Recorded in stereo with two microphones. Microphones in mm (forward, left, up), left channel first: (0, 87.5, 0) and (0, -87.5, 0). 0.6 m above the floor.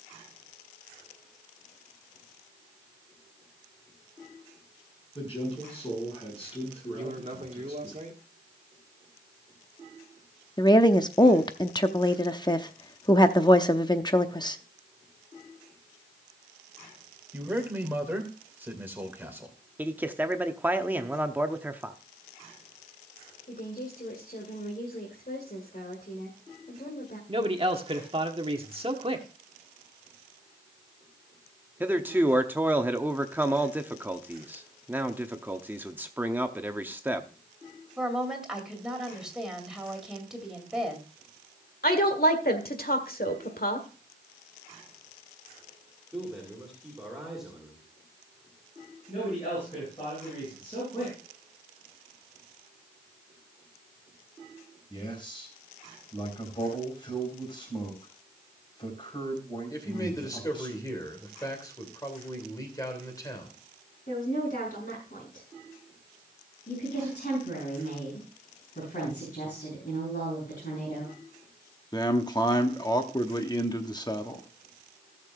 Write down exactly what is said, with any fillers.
The gentle soul had stood throughout. You were nothing new last night? The railing is old, interpolated a fifth, who had the voice of a ventriloquist. You heard me, Mother, said Miss Oldcastle. Edie kissed everybody quietly and went on board with her father. The dangers to which children were usually exposed in Scarlatina. Nobody else could have thought of the reason so quick. Hitherto our toil had overcome all difficulties. Now difficulties would spring up at every step. For a moment I could not understand how I came to be in bed. I don't like them to talk so, Papa. Till then we must keep our eyes on them. Nobody else could have thought of the reason so quick. Yes, like a bubble filled with smoke, the curd white... If he made the discovery here, the facts would probably leak out in the town. There was no doubt on that point. You could get a temporary made, her friend suggested in a lull of the tornado. Sam climbed awkwardly into the saddle.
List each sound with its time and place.
5.2 s a man speaking: 35° left (ahead or behind), 5.5 m
7.0 s a man speaking: 40° right (ahead or behind), 1.7 m
10.6 s a woman speaking: 25° left (ahead or behind), 0.7 m
17.3 s a man speaking: 10° right (ahead or behind), 2.5 m
19.8 s a man speaking: 10° right (ahead or behind), 0.8 m
23.5 s a woman speaking: 60° left (ahead or behind), 2.5 m
27.3 s a man speaking: 35° right (ahead or behind), 1.4 m
31.8 s a man speaking: 10° right (ahead or behind), 0.9 m
38.0 s a woman speaking: 5° right (ahead or behind), 2.5 m
41.8 s a woman speaking: 65° left (ahead or behind), 1.6 m
46.1 s a man speaking: 5° right (ahead or behind), 2.5 m
49.1 s a man speaking: 40° left (ahead or behind), 9 m
54.9 s a man speaking: 30° left (ahead or behind), 4 m
59.7 s a man speaking: 20° left (ahead or behind), 3 m
64.1 s a woman speaking: 55° left (ahead or behind), 5.5 m
66.7 s a woman speaking: 55° left (ahead or behind), 5 m
71.9 s a man speaking: 25° left (ahead or behind), 1.0 m